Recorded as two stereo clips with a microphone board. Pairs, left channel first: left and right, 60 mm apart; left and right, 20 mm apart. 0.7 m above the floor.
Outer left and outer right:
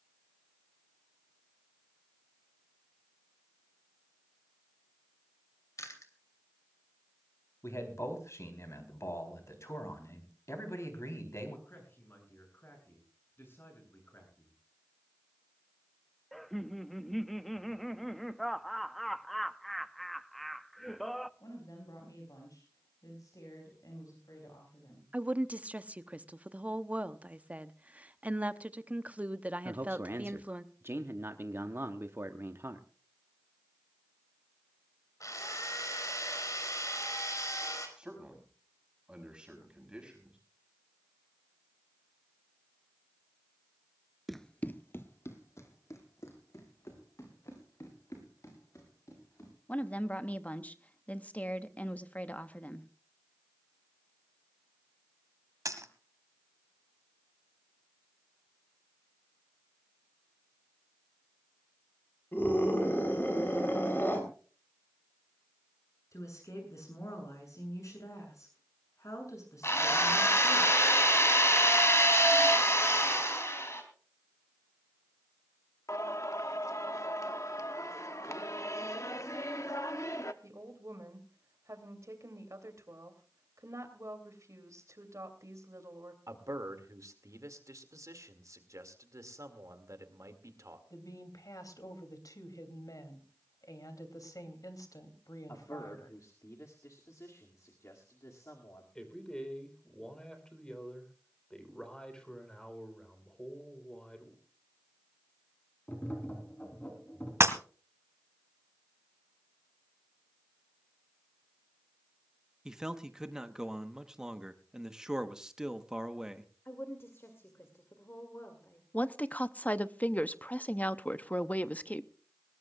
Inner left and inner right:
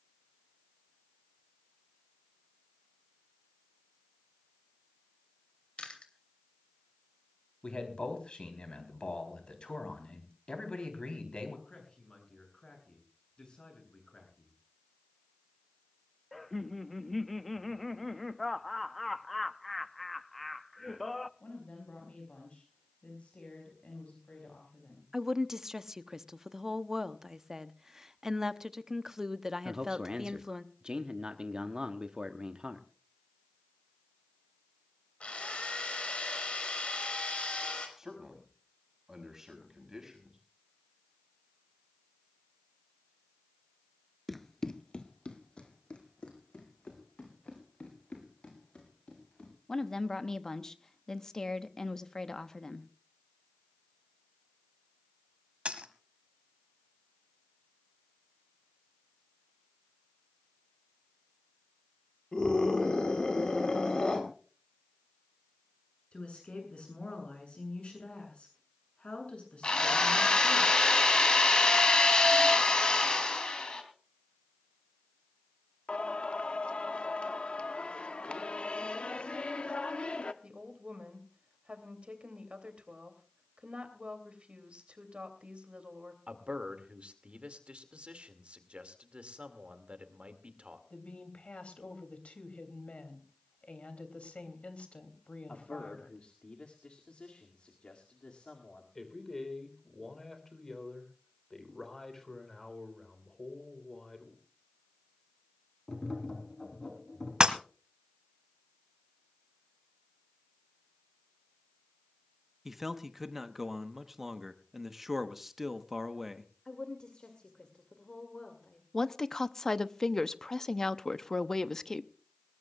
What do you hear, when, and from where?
5.8 s chewing: 60° left (ahead or behind), 2.5 m
7.6 s a man speaking: 55° left (ahead or behind), 4 m
11.7 s a man speaking: 40° left (ahead or behind), 7.5 m
16.3 s laughter: 5° left (ahead or behind), 0.7 m
21.4 s a woman speaking: 75° left (ahead or behind), 5.5 m
25.1 s a woman speaking: 25° right (ahead or behind), 0.7 m
29.6 s a man speaking: 45° right (ahead or behind), 0.9 m
35.2 s a drill: 65° left (ahead or behind), 4 m
38.0 s a man speaking: 15° right (ahead or behind), 6 m
44.3 s running footsteps: 5° right (ahead or behind), 0.7 m; by 49.5 s 60° left (ahead or behind), 8 m
49.7 s a woman speaking: 25° left (ahead or behind), 1.0 m
55.6 s a dropped coin: 65° right (ahead or behind), 1.5 m
62.3 s a scream: 35° left (ahead or behind), 3.5 m
66.1 s a woman speaking: 60° left (ahead or behind), 7.5 m
69.6 s a drill: 50° left (ahead or behind), 3 m
75.9 s singing: 60° left (ahead or behind), 0.9 m
80.4 s a woman speaking: 60° right (ahead or behind), 3 m
86.3 s a man speaking: 65° right (ahead or behind), 2 m
90.9 s a woman speaking: 80° left, 3 m
95.5 s a man speaking: 60° left (ahead or behind), 2.0 m
99.0 s a man speaking: 15° left (ahead or behind), 3 m
105.9 s tapping: 25° left (ahead or behind), 3.5 m
107.4 s breaking glass: 50° right (ahead or behind), 1.4 m
112.7 s a man speaking: 10° right (ahead or behind), 0.9 m
116.7 s a woman speaking: 45° left (ahead or behind), 2.5 m
118.9 s a woman speaking: 25° left (ahead or behind), 0.6 m